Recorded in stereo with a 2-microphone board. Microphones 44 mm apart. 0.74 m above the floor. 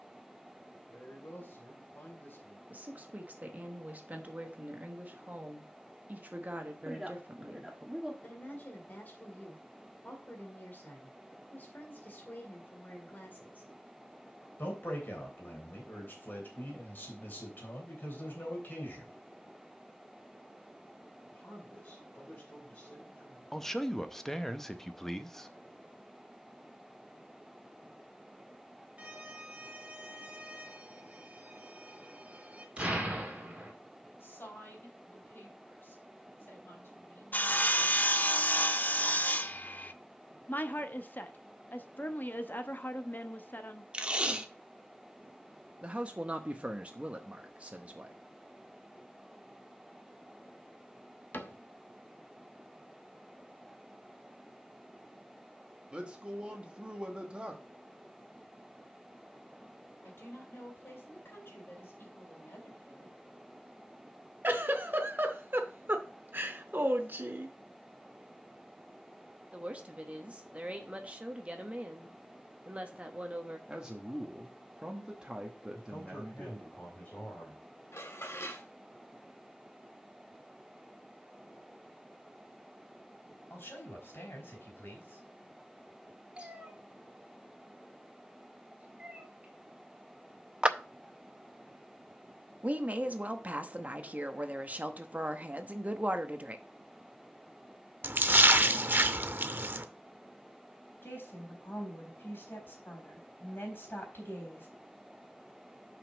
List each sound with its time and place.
0.9 s a man speaking: 55° left (ahead or behind), 2.5 m
2.7 s a woman speaking: 35° right (ahead or behind), 1.2 m
6.8 s a woman speaking: 5° right (ahead or behind), 1.9 m
8.2 s a woman speaking: 45° left (ahead or behind), 1.9 m
14.6 s a man speaking: 45° left (ahead or behind), 3.5 m
21.2 s a man speaking: 40° left (ahead or behind), 3 m
23.5 s a man speaking: 10° left (ahead or behind), 0.6 m
29.0 s a violin: 35° right (ahead or behind), 1.4 m
32.8 s an explosion: 30° right (ahead or behind), 2.5 m
34.2 s a woman speaking: 60° left (ahead or behind), 3.5 m
37.3 s sawing: 40° left (ahead or behind), 0.5 m
40.5 s a woman speaking: 45° left (ahead or behind), 0.7 m
43.9 s tape being pulled: 25° right (ahead or behind), 0.8 m
45.8 s a man speaking: 25° right (ahead or behind), 0.6 m
51.3 s a cupboard door: 55° left (ahead or behind), 0.9 m
55.9 s a man speaking: 20° right (ahead or behind), 1.4 m
60.0 s a woman speaking: 60° left (ahead or behind), 3.5 m
64.4 s a giggle: 45° right (ahead or behind), 0.9 m
69.5 s a woman speaking: 25° right (ahead or behind), 1.0 m
73.7 s a man speaking: 15° right (ahead or behind), 0.9 m
75.7 s a man speaking: 40° left (ahead or behind), 3 m
77.9 s dishes clattering: 70° left (ahead or behind), 1.2 m
83.5 s a man speaking: 60° left (ahead or behind), 4 m
86.3 s a cat meowing: 25° right (ahead or behind), 1.5 m
90.6 s a clap: 20° right (ahead or behind), 0.5 m
92.6 s a woman speaking: 35° right (ahead or behind), 0.7 m
98.0 s a splash: 50° right (ahead or behind), 0.6 m
101.0 s a woman speaking: 55° left (ahead or behind), 3.5 m